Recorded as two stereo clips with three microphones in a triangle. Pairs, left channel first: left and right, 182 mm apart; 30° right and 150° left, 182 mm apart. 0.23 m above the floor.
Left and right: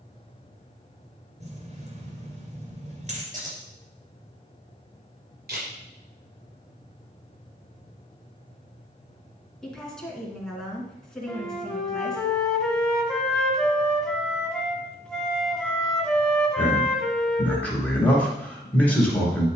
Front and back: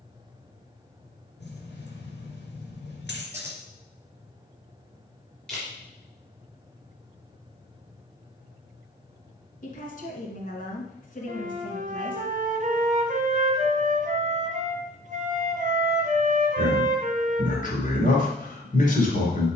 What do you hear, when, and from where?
1.4 s keys jangling: 40° right, 2 m
3.3 s scissors: 130° right, 3.5 m
5.5 s a camera shutter: 115° right, 4 m
9.6 s a woman speaking: 5° left, 2 m
11.3 s a flute: straight behind, 1.5 m
16.6 s a man speaking: 10° left, 2.5 m